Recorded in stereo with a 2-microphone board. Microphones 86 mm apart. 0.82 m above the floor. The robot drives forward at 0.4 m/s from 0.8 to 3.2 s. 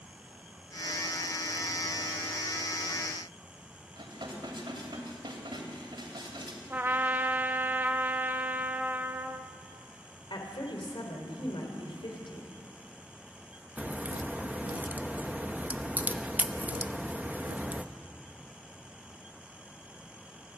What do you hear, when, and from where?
4.0 s dishes clattering: 65° right (ahead or behind), 3 m
6.7 s a trumpet: 25° right (ahead or behind), 1.0 m
10.3 s a woman speaking: 65° left (ahead or behind), 3.5 m
13.8 s a crack: 20° right (ahead or behind), 0.7 m